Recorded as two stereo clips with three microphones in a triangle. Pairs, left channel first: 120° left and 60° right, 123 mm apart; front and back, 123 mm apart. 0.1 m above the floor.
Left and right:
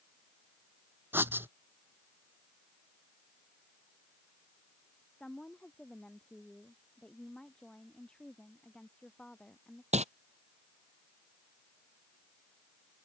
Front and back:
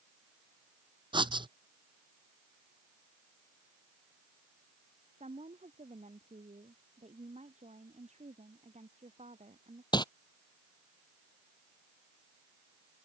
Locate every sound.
1.1 s writing: 130° right
5.2 s a woman speaking: 155° right
9.9 s crumpling: 50° right